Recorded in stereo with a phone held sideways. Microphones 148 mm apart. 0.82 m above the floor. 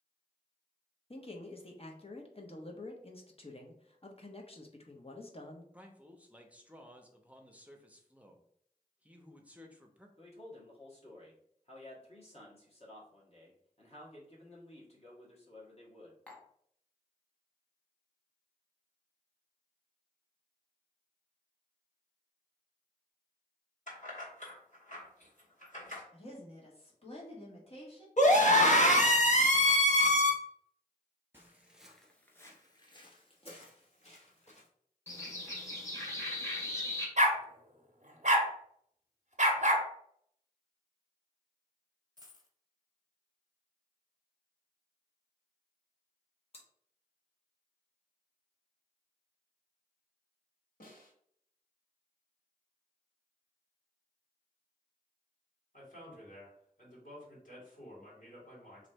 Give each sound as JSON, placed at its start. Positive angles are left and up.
{"t": 1.1, "sound": "a man speaking", "side_deg": 40, "distance_m": 0.7}
{"t": 5.7, "sound": "a man speaking", "side_deg": -10, "distance_m": 0.6}
{"t": 10.2, "sound": "a man speaking", "side_deg": 45, "distance_m": 1.3}
{"t": 16.3, "sound": "tapping", "side_deg": 10, "distance_m": 0.7}
{"t": 23.9, "sound": "keys jangling", "side_deg": 55, "distance_m": 1.3}
{"t": 26.1, "sound": "a woman speaking", "side_deg": 45, "distance_m": 1.1}
{"t": 28.2, "sound": "a scream", "side_deg": 55, "distance_m": 0.9}
{"t": 31.3, "sound": "footsteps", "side_deg": -15, "distance_m": 1.0}
{"t": 35.1, "sound": "a bird", "side_deg": 20, "distance_m": 1.3}
{"t": 37.2, "sound": "a dog barking", "side_deg": -55, "distance_m": 0.7}
{"t": 42.2, "sound": "a dropped coin", "side_deg": -25, "distance_m": 1.0}
{"t": 46.5, "sound": "chewing", "side_deg": 40, "distance_m": 1.1}
{"t": 50.8, "sound": "a snare drum", "side_deg": 75, "distance_m": 1.4}
{"t": 55.7, "sound": "a man speaking", "side_deg": 60, "distance_m": 2.5}